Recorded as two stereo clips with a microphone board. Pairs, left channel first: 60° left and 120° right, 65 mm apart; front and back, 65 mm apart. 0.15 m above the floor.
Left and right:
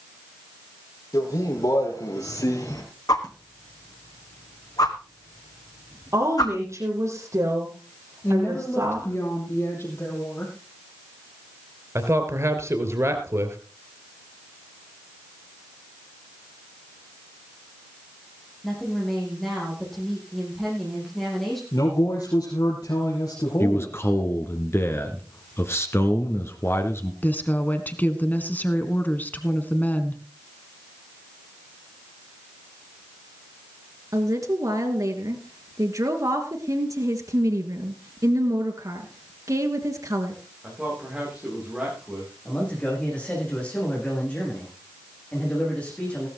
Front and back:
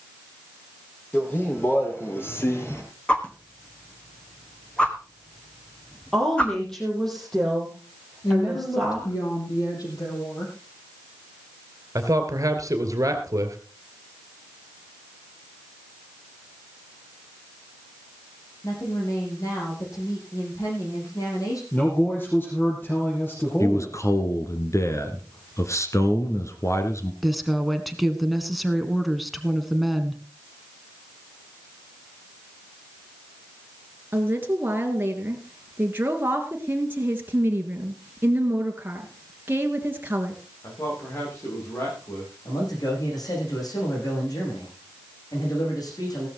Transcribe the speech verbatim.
Eu vim embora com você. All nature was still, and there was beyond the edge of their war. I thought perhaps it was Ratcliffe. Nothing remained now but to meet the impending examination. No voice was heard telling us to hold. He was cold and dead, of stone as white as... Biscoe went to give the necessary orders to one of the men. A little while later, they drove off with him to his committee room, in the motor car, gay with his colors. I thought perhaps it was Ratcliffe. A month ago, he had ascended to a similar bill in Germany, and had delivered a speech on...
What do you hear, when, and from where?
1.1 s a man speaking: 60° left, 5 m; by 2.8 s 40° left, 4 m
3.1 s a whoosh: 75° left, 1.6 m
6.1 s a woman speaking: 80° right, 6.5 m
8.2 s a woman speaking: 15° left, 5.5 m
11.9 s a man speaking: 160° right, 2.5 m
18.6 s a woman speaking: 25° right, 7.5 m
21.7 s a man speaking: 55° left, 4 m
23.6 s a man speaking: 20° left, 1.8 m
27.2 s a woman speaking: 90° left, 1.4 m
34.1 s a woman speaking: 125° right, 2.5 m
40.6 s a man speaking: 40° right, 9.5 m
42.5 s a man speaking: 10° right, 10 m